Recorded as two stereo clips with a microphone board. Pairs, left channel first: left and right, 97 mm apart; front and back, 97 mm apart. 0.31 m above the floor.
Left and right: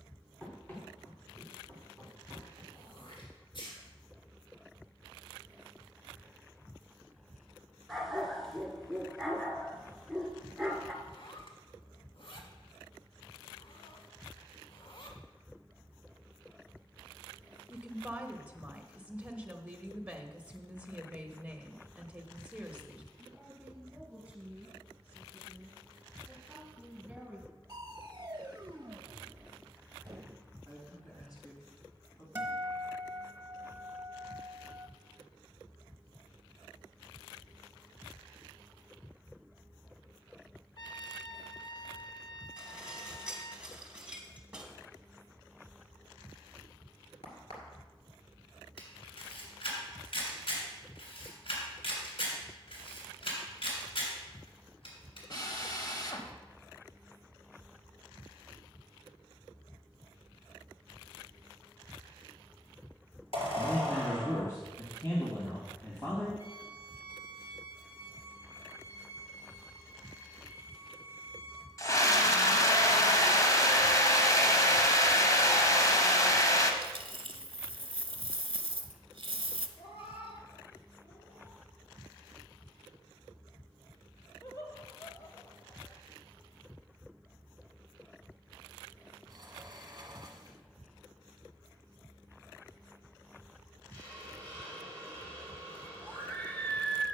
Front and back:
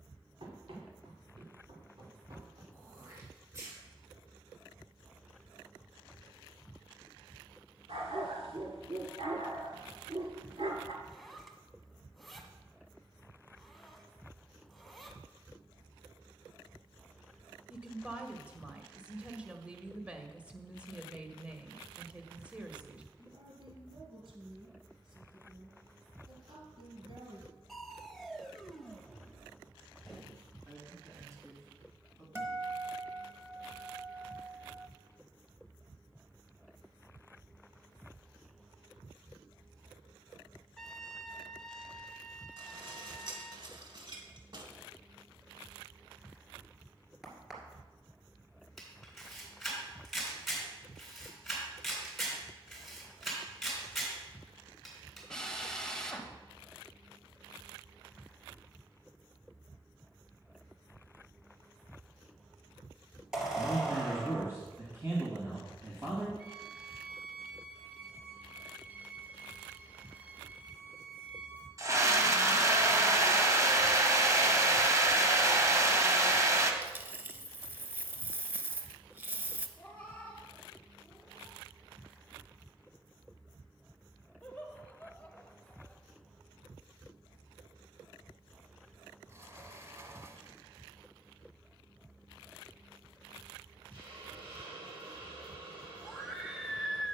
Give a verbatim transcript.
He confided to Mike his intention of leaving the bank as soon as he had made a name and taken seriously. You are being noble to me, said the Duke, but how can you bury it? I have to ask you about candle went out, and Father,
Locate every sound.
0.4 s running footsteps: 165° left, 4 m; by 2.6 s 145° left, 4 m
2.7 s throat clearing: 120° left, 3 m
7.9 s a dog barking: straight behind, 1.6 m
11.0 s a zipper: 90° left, 1.2 m
17.7 s a woman speaking: 135° right, 1.0 m
23.2 s a woman speaking: 165° right, 3 m
27.7 s crushing: 90° right, 0.8 m
30.6 s a man speaking: 130° left, 3 m
32.4 s a guitar: 135° right, 1.1 m
40.8 s a trumpet: 85° left, 0.6 m
42.6 s dishes clattering: 165° right, 1.6 m
47.2 s a crack: 95° left, 2 m
48.8 s a camera shutter: 90° left, 3.5 m
55.3 s a drill: 80° left, 1.2 m
60.9 s a squeak: 95° left, 2.5 m
63.5 s a man speaking: 130° left, 2.5 m
66.4 s a violin: 135° right, 1.5 m
71.8 s a scream: 135° left, 1.7 m
76.8 s a dropped coin: 115° right, 0.7 m
79.8 s a cat meowing: 75° left, 1.6 m
84.4 s laughter: 70° left, 1.5 m
89.3 s a sliding door: 130° right, 1.0 m
93.9 s a hiss: 155° left, 5 m
96.0 s a scream: 105° left, 1.3 m